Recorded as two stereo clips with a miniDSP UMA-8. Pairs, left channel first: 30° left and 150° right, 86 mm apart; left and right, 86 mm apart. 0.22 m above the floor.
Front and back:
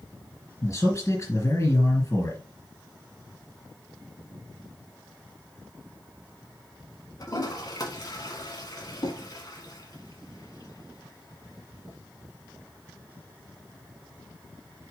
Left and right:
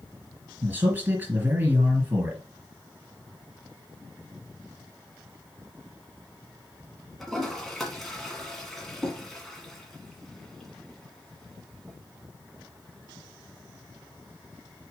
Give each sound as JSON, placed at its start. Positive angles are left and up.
{"t": 0.6, "sound": "a man speaking", "azimuth_deg": -25, "distance_m": 3.5}
{"t": 7.2, "sound": "a toilet flushing", "azimuth_deg": 0, "distance_m": 1.5}